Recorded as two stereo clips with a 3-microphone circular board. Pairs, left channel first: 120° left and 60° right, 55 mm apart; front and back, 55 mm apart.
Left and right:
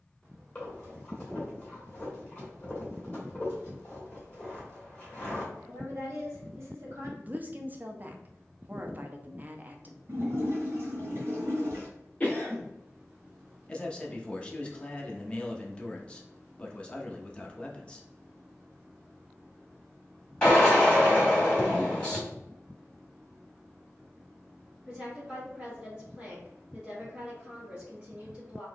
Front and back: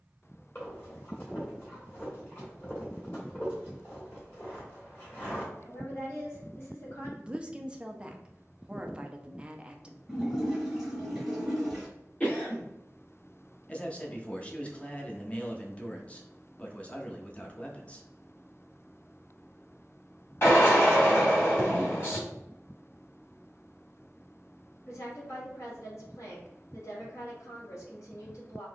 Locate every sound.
0.6 s breathing: 50° left, 2 m
5.5 s a woman speaking: 35° right, 1.8 m
7.2 s a woman speaking: 110° right, 0.6 m
10.1 s a splash: 95° right, 1.6 m
12.2 s a cough: 60° left, 1.0 m
13.7 s a man speaking: 60° left, 0.8 m
20.4 s a drill: 45° left, 2 m
24.9 s a woman speaking: 15° left, 1.9 m